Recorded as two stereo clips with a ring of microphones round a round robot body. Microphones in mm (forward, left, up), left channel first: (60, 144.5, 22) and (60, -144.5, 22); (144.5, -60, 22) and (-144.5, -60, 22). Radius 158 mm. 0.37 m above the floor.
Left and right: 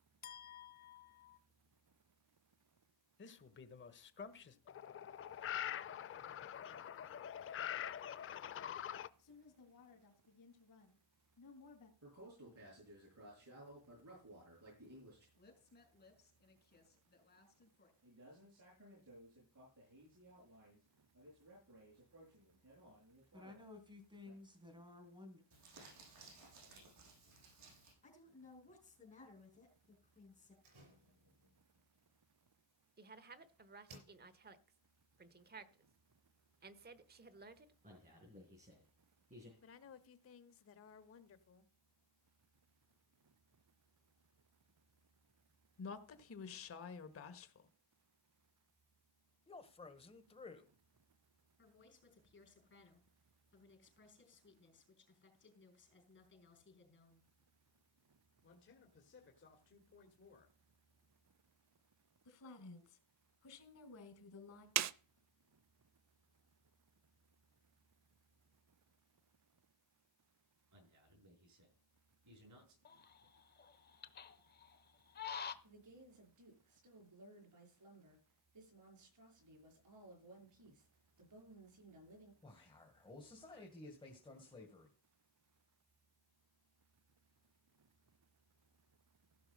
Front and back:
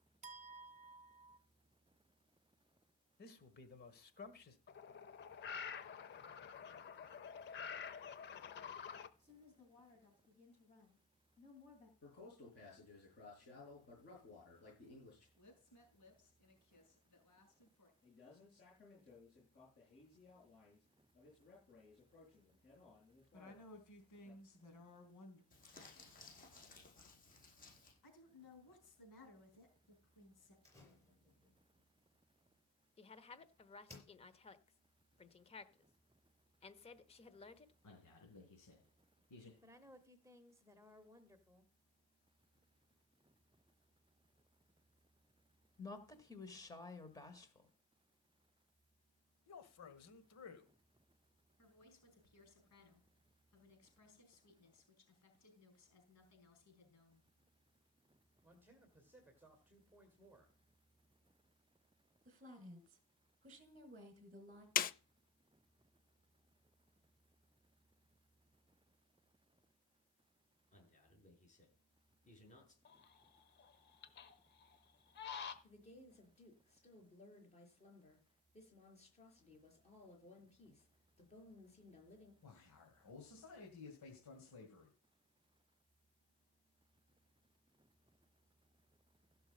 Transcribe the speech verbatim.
This will be the most scrumptious. As soon as the water ducks begin to run, no more vessels. For coastal passages across shallow but rough water like the English. Lips met lips in a kiss that lasted for a dozen Sacramentos had caught the hazy outlines of its rep rays approaching them head on. But I know a few things that are wonderful. I don't know what's the matter with it, the Queen said. She had a habit of writing in italics, printing characters, and said she had learnt it. Undoubtedly, he said. He's a... But I know a few things that are wonderful. Not that he was shy or bashful. You're frozen through. Her voice was a pure soprano, of an expressive sweetness which affected notes as nothing else he had known. Montana Pacific's off two points more. The Flatheads, pushing their way through the line. Undoubtedly, he said. These are not... The gaze of Duke, still blurred by slumber, this monstrosity was all of one piece. The bone seemed a living... Why, our whole society is based on slavery.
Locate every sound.
0.2 s a clink: 130° left, 0.7 m
3.2 s a man speaking: 50° left, 1.4 m
4.7 s a bird: 50° left, 0.5 m
9.2 s a woman speaking: 70° left, 2.5 m
12.0 s a man speaking: 55° right, 7 m
15.4 s a woman speaking: 35° left, 5.5 m
18.0 s a man speaking: 55° right, 8 m
23.3 s a woman speaking: 15° right, 4 m
25.5 s crumpling: 60° right, 6 m
28.0 s a woman speaking: 25° left, 5 m
30.6 s a door slam: 80° right, 5.5 m
33.0 s a woman speaking: 60° right, 1.0 m
37.8 s a man speaking: 25° right, 4 m
39.6 s a woman speaking: 105° left, 1.1 m
45.8 s a woman speaking: 75° left, 1.3 m
49.5 s a man speaking: 25° left, 1.5 m
51.6 s a woman speaking: 40° left, 6 m
58.4 s a man speaking: 100° left, 1.8 m
62.2 s a woman speaking: 120° left, 2 m
64.8 s a snare drum: 60° right, 0.6 m
70.7 s a man speaking: 65° right, 7 m
72.8 s a baby crying: 45° left, 1.0 m
75.6 s a woman speaking: 70° right, 6 m
82.4 s a man speaking: 20° left, 2 m